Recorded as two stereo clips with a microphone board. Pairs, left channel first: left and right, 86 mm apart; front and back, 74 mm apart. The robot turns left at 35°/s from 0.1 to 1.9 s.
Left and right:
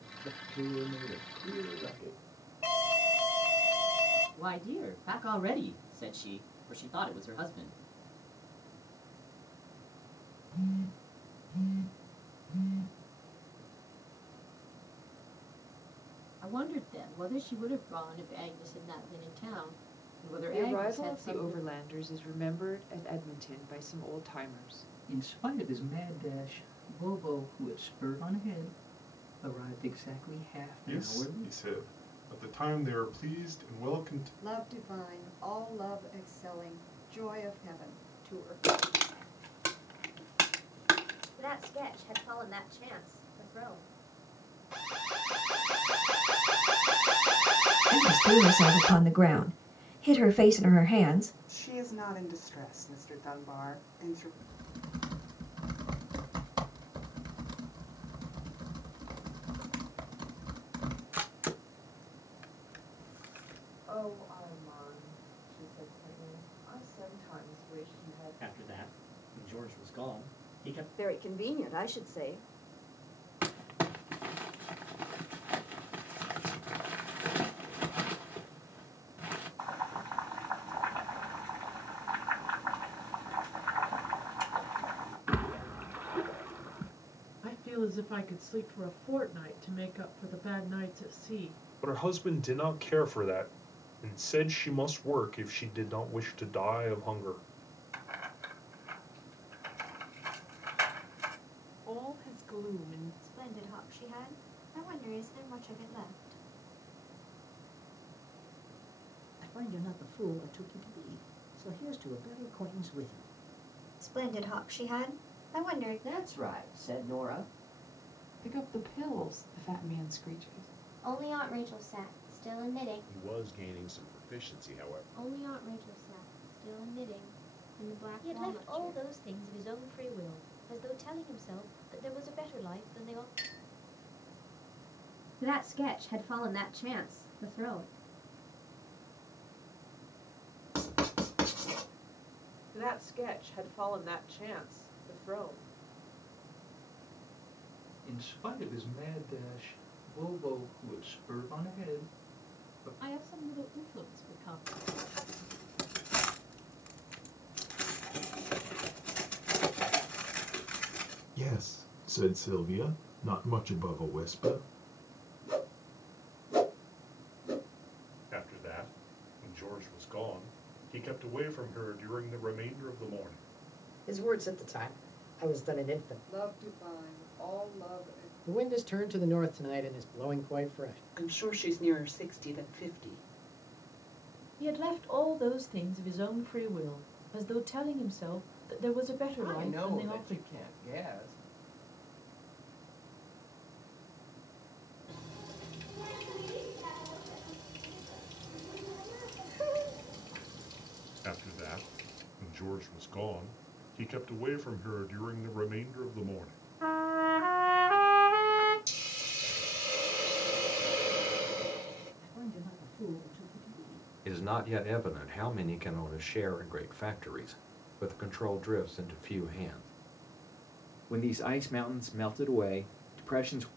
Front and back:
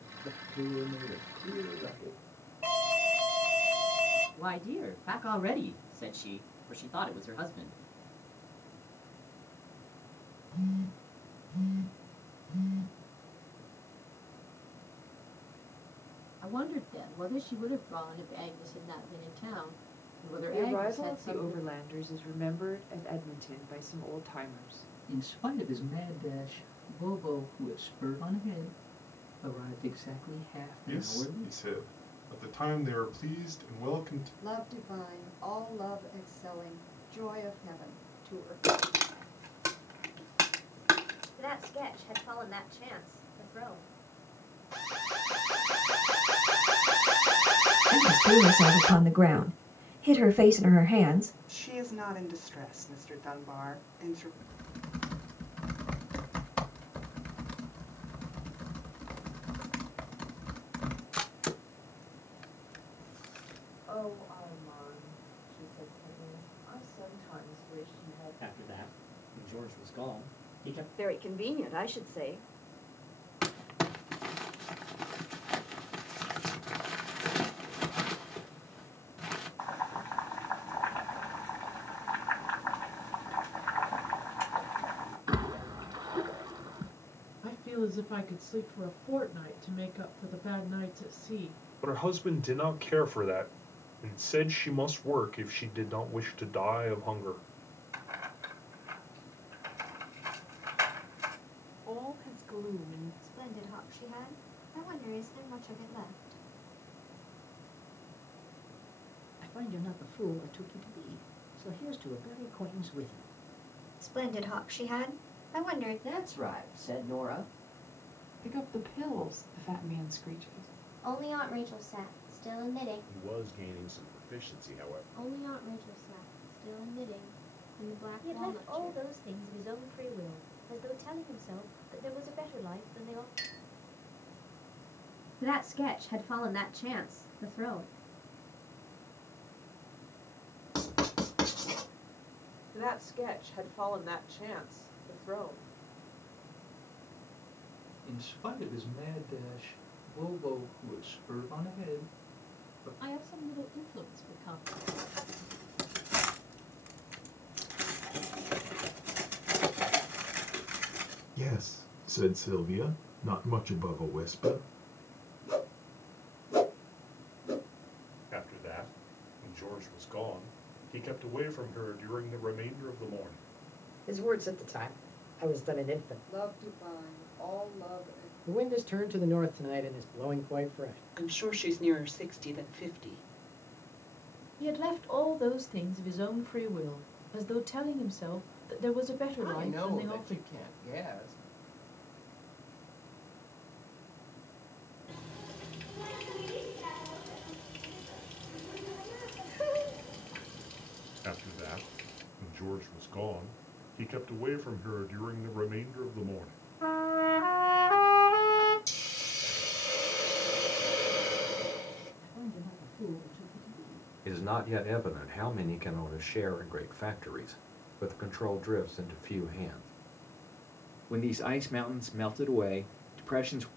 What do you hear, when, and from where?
0.2 s a man speaking: 15° left, 4 m; by 2.5 s 40° right, 4 m
2.6 s an alarm: 140° right, 1.1 m
4.4 s a man speaking: 55° right, 2 m
10.5 s a phone buzzing: 40° right, 2 m
16.4 s a woman speaking: 30° right, 4 m
20.5 s a woman speaking: 20° left, 0.9 m
25.1 s a man speaking: 35° right, 5 m
30.9 s a man speaking: 40° right, 3 m
34.4 s a woman speaking: 15° right, 2.5 m
38.6 s crushing: 140° right, 0.9 m
41.4 s a woman speaking: 55° right, 2 m
44.7 s an alarm: 15° right, 2.5 m
47.9 s a woman speaking: 175° left, 0.9 m
51.5 s a woman speaking: 100° left, 1.1 m
54.4 s typing on a keyboard: 75° right, 0.8 m
61.1 s a camera shutter: 60° right, 0.6 m
63.9 s a woman speaking: 25° right, 2.5 m
68.4 s a man speaking: 25° right, 4 m
71.0 s a woman speaking: 55° left, 1.0 m
73.4 s crumpling: 75° right, 0.8 m
79.6 s boiling: 45° right, 2.5 m
85.3 s a splash: 155° right, 1.0 m
87.4 s a woman speaking: 25° right, 4.5 m
91.8 s a man speaking: 5° left, 1.3 m
97.9 s keys jangling: 135° right, 1.0 m
101.9 s a woman speaking: 150° right, 0.8 m
103.2 s a woman speaking: 30° right, 3 m
109.4 s a man speaking: 65° right, 1.1 m
114.0 s a woman speaking: 65° right, 1.7 m
116.0 s a woman speaking: 50° right, 2.5 m
118.4 s a woman speaking: 45° left, 1.5 m
121.0 s a woman speaking: 40° right, 3 m
123.1 s a man speaking: 170° right, 1.5 m
125.1 s a woman speaking: 30° right, 4 m
128.2 s a woman speaking: 165° left, 0.8 m
133.4 s a clink: 35° right, 1.4 m
135.4 s a woman speaking: 50° right, 2.5 m
140.8 s writing: 25° right, 2 m
142.7 s a woman speaking: 15° right, 1.9 m
148.1 s a man speaking: 10° right, 2 m
153.0 s a woman speaking: 30° right, 3.5 m
154.7 s crumpling: 150° left, 1.2 m
161.4 s a man speaking: 140° right, 1.4 m
164.4 s a whoosh: 45° right, 3 m
168.3 s a man speaking: 30° right, 2 m
174.1 s a man speaking: 25° left, 1.4 m
176.3 s a woman speaking: straight ahead, 1.5 m
178.5 s a man speaking: 175° right, 0.7 m
181.2 s a woman speaking: 70° left, 1.2 m
184.6 s a woman speaking: 40° right, 1.6 m
189.4 s a woman speaking: 40° right, 1.4 m
195.1 s a running tap: 70° right, 1.0 m
201.2 s a man speaking: 175° right, 1.0 m
206.8 s a trumpet: 20° right, 1.0 m
208.9 s a hiss: 40° right, 2 m
212.2 s a man speaking: 25° right, 3 m
214.2 s a man speaking: 5° right, 1.2 m
221.1 s a man speaking: 55° left, 0.7 m